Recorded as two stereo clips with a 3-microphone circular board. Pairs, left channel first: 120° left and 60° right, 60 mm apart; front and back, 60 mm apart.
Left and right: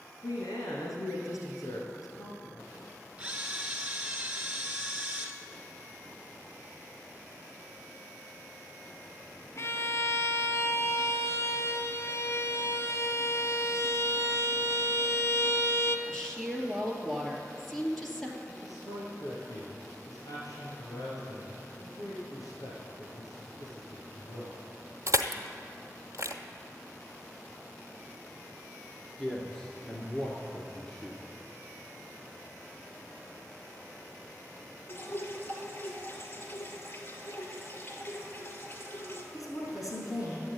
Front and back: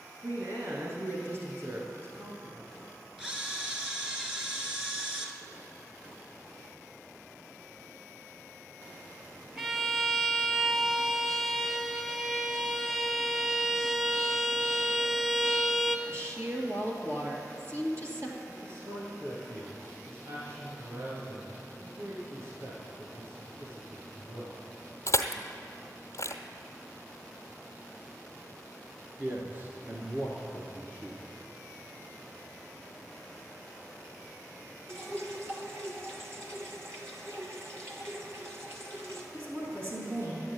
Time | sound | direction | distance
0.2 | a woman speaking | 135° left | 5 m
3.2 | a camera shutter | 105° right | 1.6 m
9.6 | a violin | 100° left | 0.9 m
16.1 | a woman speaking | 155° right | 2.5 m
18.5 | a man speaking | 140° left | 6 m
25.1 | crushing | 35° right | 0.9 m
29.2 | a man speaking | 165° right | 1.5 m
34.9 | dripping | 165° left | 2 m
39.3 | a woman speaking | 140° left | 5 m